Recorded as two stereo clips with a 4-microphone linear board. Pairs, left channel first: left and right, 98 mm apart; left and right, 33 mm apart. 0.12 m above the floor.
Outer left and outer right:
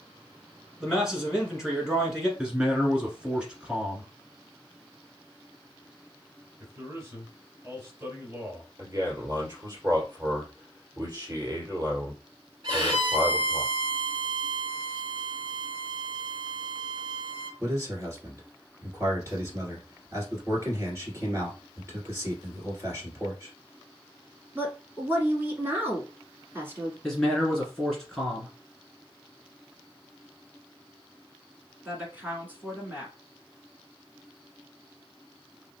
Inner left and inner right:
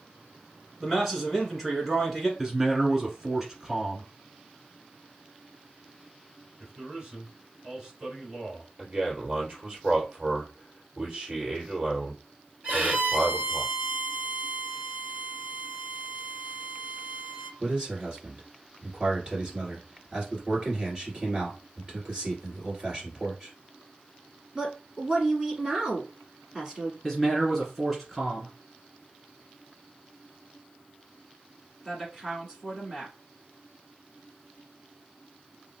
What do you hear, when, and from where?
0.8 s a man speaking: 5° right (ahead or behind), 1.4 m
2.4 s a man speaking: 10° right (ahead or behind), 1.3 m
6.6 s a man speaking: 25° right (ahead or behind), 1.6 m
8.8 s a man speaking: 35° right (ahead or behind), 1.9 m
12.6 s a violin: 50° right (ahead or behind), 1.1 m
17.6 s a man speaking: 30° right (ahead or behind), 1.9 m
24.6 s a woman speaking: 25° right (ahead or behind), 1.2 m
27.0 s a man speaking: 5° left (ahead or behind), 1.6 m
31.9 s a woman speaking: 20° right (ahead or behind), 1.2 m